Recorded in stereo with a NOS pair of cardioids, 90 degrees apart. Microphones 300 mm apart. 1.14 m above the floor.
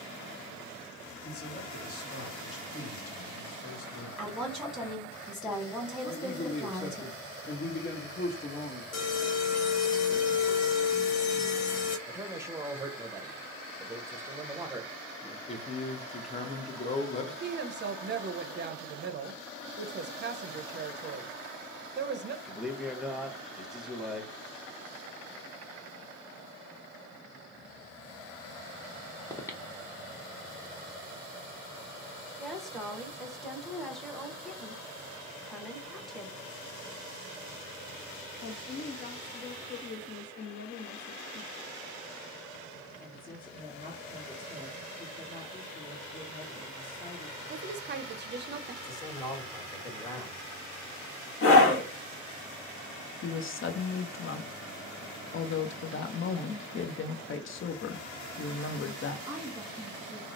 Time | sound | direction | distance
1.2 | a man speaking | 50° left | 1.4 m
4.2 | a woman speaking | straight ahead | 1.5 m
6.0 | a man speaking | 40° left | 1.2 m
8.9 | an alarm | 60° left | 0.9 m
12.1 | a man speaking | 10° right | 0.8 m
15.5 | a man speaking | 20° left | 0.8 m
17.4 | a woman speaking | 35° right | 0.6 m
22.4 | a man speaking | straight ahead | 1.0 m
29.3 | breathing | 10° left | 0.8 m
32.4 | a woman speaking | straight ahead | 0.9 m
38.4 | a woman speaking | 35° left | 0.7 m
43.0 | a woman speaking | 30° left | 1.3 m
47.4 | a woman speaking | 35° right | 0.6 m
48.8 | a man speaking | 10° left | 1.4 m
51.4 | a scream | 45° left | 1.2 m
53.2 | a woman speaking | 45° left | 0.7 m
59.3 | a woman speaking | 10° right | 1.2 m